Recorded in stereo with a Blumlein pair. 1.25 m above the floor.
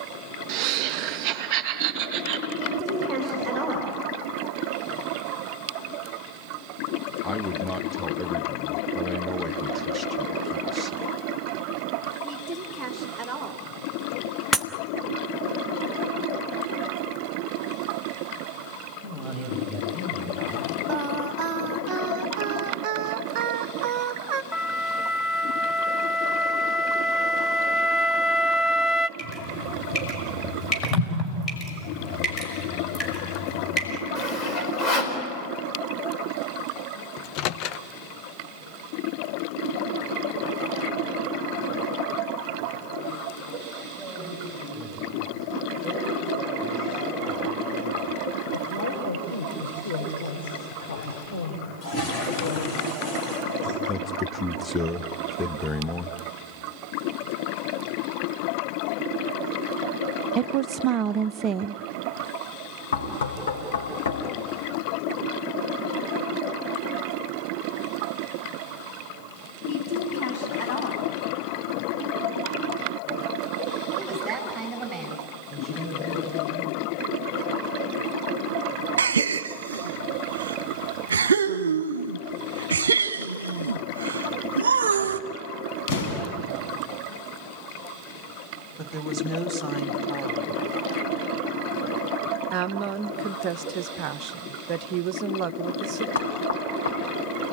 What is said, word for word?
I would not tell everybody, but I know I can trust you to keep a secret. You didn't cash it at all. That's the truth, sir, said Barrymore. Edward smiled and said, "You didn't cash at all." He was that kind of a man. But there was no sign of Paul. Amnon confessed his passion, that he was in love with the city.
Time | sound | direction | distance
0.5 | laughter | 40° right | 1.9 m
2.6 | a woman speaking | 15° right | 4.5 m
7.2 | a man speaking | straight ahead | 1.5 m
12.2 | a woman speaking | 15° right | 3 m
14.5 | breaking glass | straight ahead | 1.2 m
19.0 | a man speaking | 5° left | 6.5 m
20.9 | singing | 35° right | 1.0 m
24.5 | a flute | 10° left | 0.6 m
29.2 | dripping | 15° left | 6 m
34.1 | sawing | 20° left | 4.5 m
37.2 | a microwave | 40° left | 0.9 m
43.9 | a man speaking | 5° right | 8 m
48.5 | a woman speaking | 60° left | 5.5 m
51.8 | a toilet flushing | 25° left | 6 m
53.9 | a man speaking | 10° left | 1.1 m
60.4 | a woman speaking | 30° right | 0.6 m
62.9 | knocking | 65° left | 4 m
69.6 | a woman speaking | 40° left | 9.5 m
74.0 | a woman speaking | 20° right | 6.5 m
75.5 | a man speaking | 5° right | 8.5 m
79.0 | a gasp | 65° right | 1.0 m
85.9 | an explosion | 50° left | 6.5 m
88.8 | a woman speaking | 25° right | 3 m
92.5 | a woman speaking | 40° right | 0.9 m
96.2 | knocking | 70° left | 4 m